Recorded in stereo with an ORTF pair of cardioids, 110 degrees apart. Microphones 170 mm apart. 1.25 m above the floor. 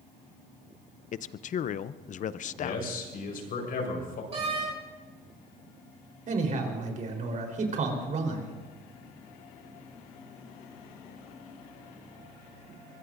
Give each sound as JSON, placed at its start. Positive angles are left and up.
{"t": 1.1, "sound": "a man speaking", "azimuth_deg": 50, "distance_m": 0.6}
{"t": 2.6, "sound": "a man speaking", "azimuth_deg": 60, "distance_m": 4.5}
{"t": 4.3, "sound": "a door slam", "azimuth_deg": -35, "distance_m": 7.0}
{"t": 6.3, "sound": "a man speaking", "azimuth_deg": -45, "distance_m": 4.0}